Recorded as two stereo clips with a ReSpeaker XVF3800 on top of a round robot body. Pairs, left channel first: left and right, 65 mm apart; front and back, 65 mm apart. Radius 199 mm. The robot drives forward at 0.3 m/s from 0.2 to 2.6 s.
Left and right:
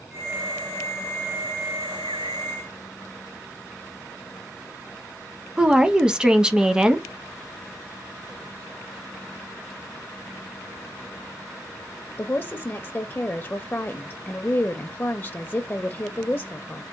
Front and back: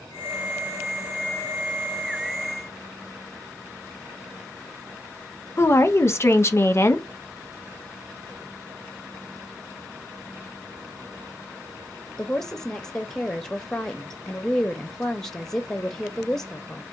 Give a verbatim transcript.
Who are you, strange maiden? The horses next their carriage were frightened, and reared and plunged as if they would hit the whistle-pop.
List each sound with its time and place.
5.6 s a woman speaking: 20° right, 0.6 m
12.2 s a woman speaking: 75° left, 0.6 m